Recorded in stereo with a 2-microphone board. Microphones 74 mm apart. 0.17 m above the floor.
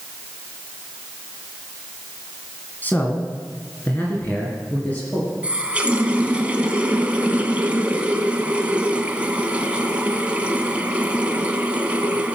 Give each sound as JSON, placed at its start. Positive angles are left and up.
{"t": 2.8, "sound": "a man speaking", "side_deg": 25, "distance_m": 1.1}
{"t": 5.4, "sound": "a running tap", "side_deg": -20, "distance_m": 0.9}